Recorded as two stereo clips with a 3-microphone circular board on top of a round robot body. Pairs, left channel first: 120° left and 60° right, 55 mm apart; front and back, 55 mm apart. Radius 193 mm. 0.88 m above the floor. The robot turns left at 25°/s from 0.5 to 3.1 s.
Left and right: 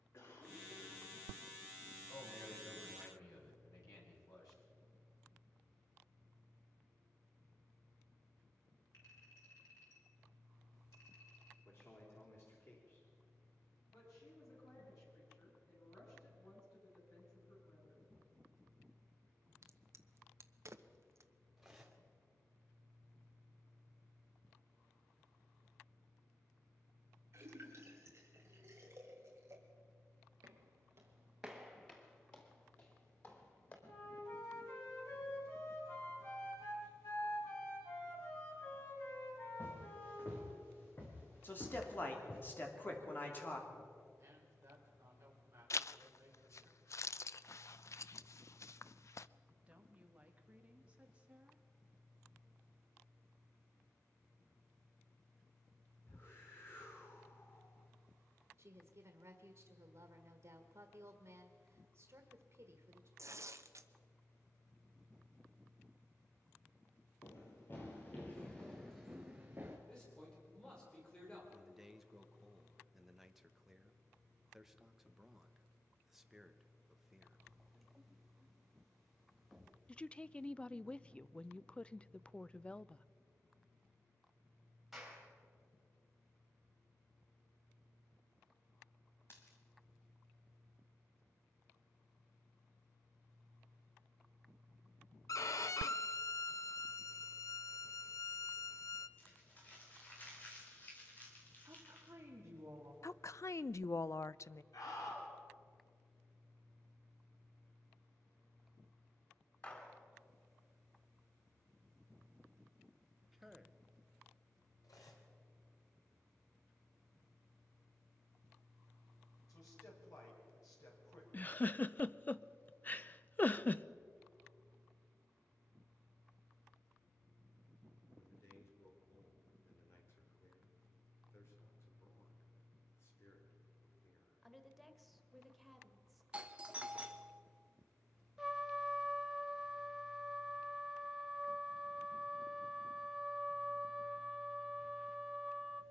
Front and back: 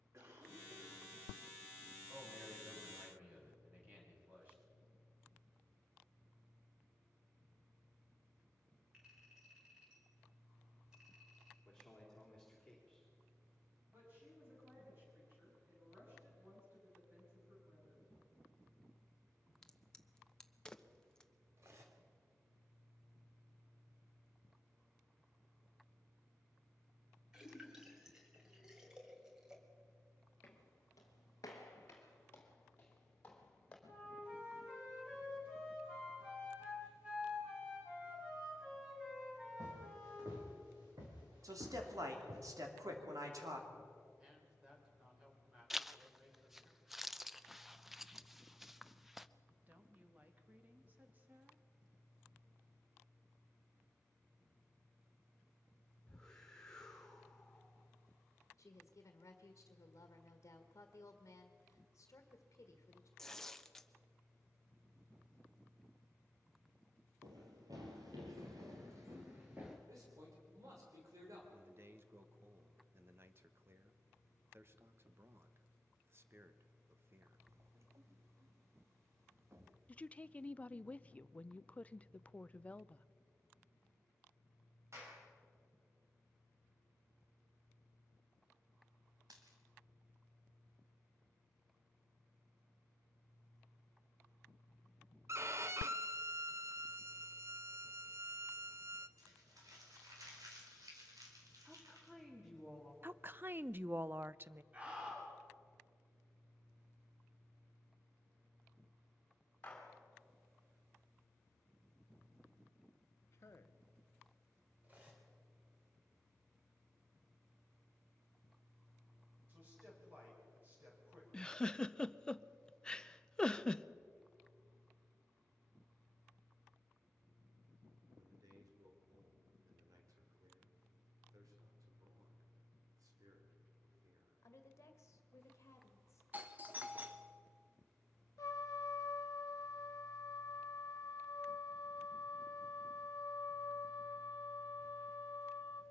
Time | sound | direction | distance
0.1 | a cough | 165° left | 7.5 m
2.1 | a man speaking | 145° left | 6.5 m
8.9 | a clink | 100° left | 6 m
11.7 | a man speaking | 80° left | 3.5 m
13.9 | a woman speaking | 125° left | 9 m
19.6 | a crack | 75° right | 1.1 m
21.6 | cutlery clinking | 140° right | 2 m
27.3 | a splash | 100° right | 1.9 m
30.4 | footsteps | 55° right | 1.2 m
33.9 | a flute | 105° left | 8 m
39.6 | footsteps | straight behind | 5.5 m
41.4 | a man speaking | 175° left | 3 m
44.2 | a man speaking | 105° right | 4 m
45.7 | a zipper | 95° left | 0.5 m
49.7 | a woman speaking | 125° right | 2 m
56.1 | a whoosh | 75° left | 0.7 m
58.6 | a woman speaking | 30° right | 1.6 m
63.2 | tearing paper | 80° right | 1.1 m
67.2 | running footsteps | 170° left | 1.6 m
69.9 | a man speaking | 160° right | 3 m
71.5 | a man speaking | 140° right | 1.4 m
77.5 | writing | 150° right | 1.7 m
79.9 | a woman speaking | 55° left | 0.6 m
84.9 | a clap | 145° right | 5 m
89.3 | a dropped coin | 170° left | 1.6 m
95.3 | a violin | 145° left | 0.7 m
99.2 | crumpling | straight behind | 4 m
101.7 | a woman speaking | 100° right | 2.5 m
103.0 | a woman speaking | 135° left | 0.5 m
104.7 | a scream | 115° left | 3 m
109.6 | a gunshot | 65° left | 2.5 m
113.3 | a man speaking | 30° left | 0.8 m
114.8 | cutlery clinking | 120° left | 2.5 m
119.5 | a man speaking | 120° left | 6 m
121.3 | a giggle | 70° left | 0.7 m
128.2 | a man speaking | 165° left | 3 m
134.4 | a woman speaking | 30° left | 1.6 m
136.3 | a doorbell | 125° right | 1.4 m
138.4 | a trumpet | 25° left | 0.7 m